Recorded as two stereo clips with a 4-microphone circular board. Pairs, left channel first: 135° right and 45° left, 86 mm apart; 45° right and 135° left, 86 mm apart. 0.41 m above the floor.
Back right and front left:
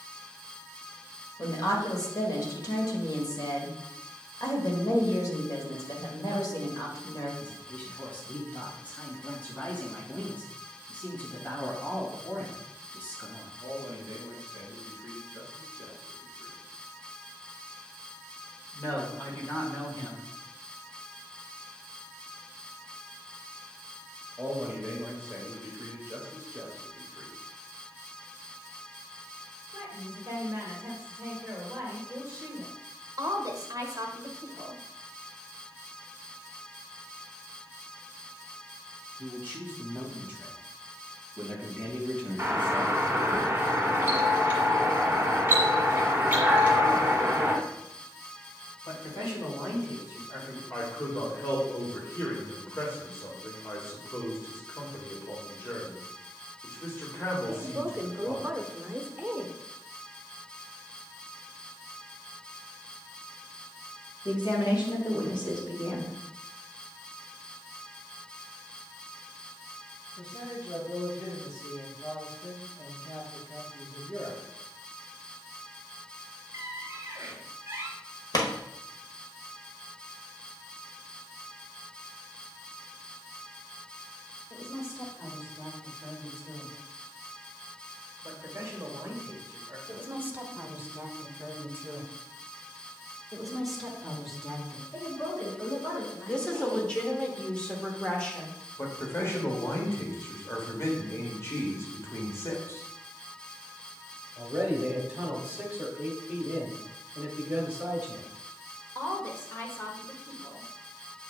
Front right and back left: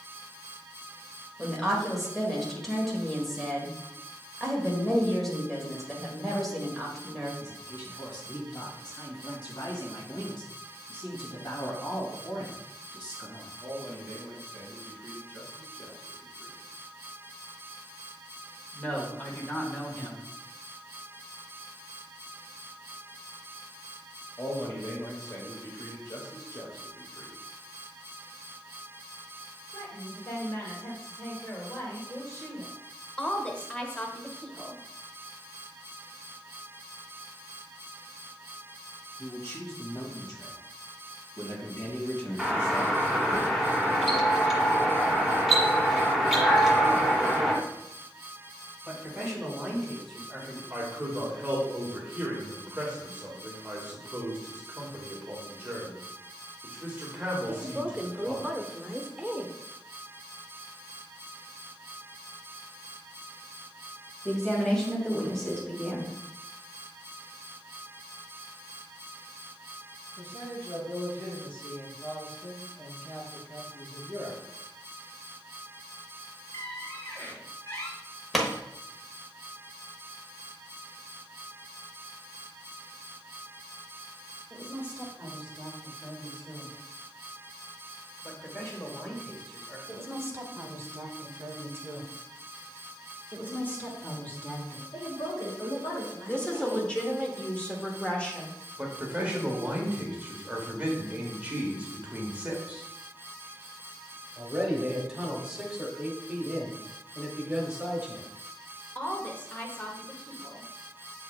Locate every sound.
1.4 s a woman speaking: 130° right, 1.8 m
7.4 s a man speaking: 70° right, 2.5 m
13.6 s a man speaking: 115° right, 3.5 m
18.7 s a man speaking: 105° right, 1.7 m
24.4 s a man speaking: 20° right, 1.1 m
29.7 s a woman speaking: 10° right, 1.8 m
33.2 s a woman speaking: 25° left, 1.1 m
39.2 s a man speaking: 70° right, 2.5 m
42.4 s a doorbell: 45° left, 1.7 m
48.8 s a man speaking: 135° right, 2.5 m
50.7 s a man speaking: 170° right, 1.5 m
57.5 s a woman speaking: 70° left, 0.9 m
64.2 s a woman speaking: 125° right, 2.5 m
70.2 s a man speaking: 115° right, 3.5 m
76.5 s a squeak: 15° right, 1.7 m
78.3 s a pop: 135° right, 1.0 m
84.5 s a woman speaking: 165° right, 1.7 m
88.2 s a man speaking: 5° right, 1.5 m
89.9 s a woman speaking: 100° left, 1.0 m
93.3 s a woman speaking: 45° right, 1.3 m
94.9 s a woman speaking: 75° right, 3.5 m
96.3 s a woman speaking: 90° right, 1.1 m
98.8 s a man speaking: 165° right, 1.3 m
104.4 s a man speaking: 70° left, 1.2 m
109.0 s a woman speaking: 100° right, 1.2 m